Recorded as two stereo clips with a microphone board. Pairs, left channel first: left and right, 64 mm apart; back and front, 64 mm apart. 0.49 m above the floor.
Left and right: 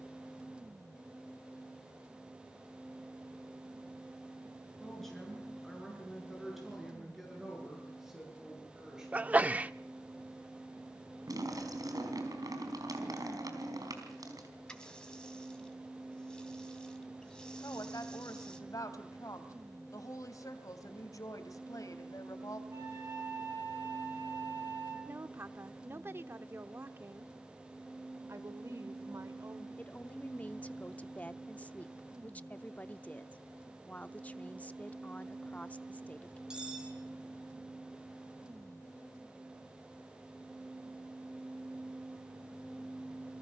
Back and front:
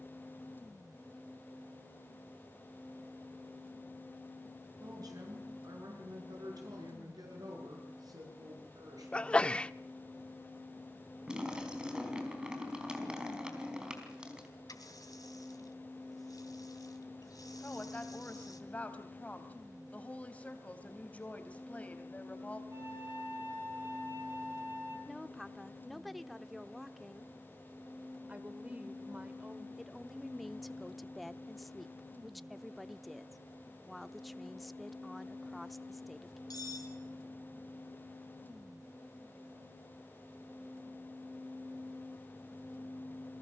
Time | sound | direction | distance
4.8 | a woman speaking | 5° left | 7.5 m
9.1 | a sneeze | 130° right | 0.7 m
11.3 | a splash | 80° right | 4.5 m
14.7 | a running tap | 165° left | 2.5 m
17.6 | a woman speaking | 110° left | 3 m
22.7 | a flute | 45° right | 7.5 m
25.1 | a woman speaking | 95° right | 1.1 m
28.3 | a woman speaking | 70° right | 2 m
29.8 | a woman speaking | 90° left | 0.7 m
36.5 | cutlery clinking | 170° right | 5 m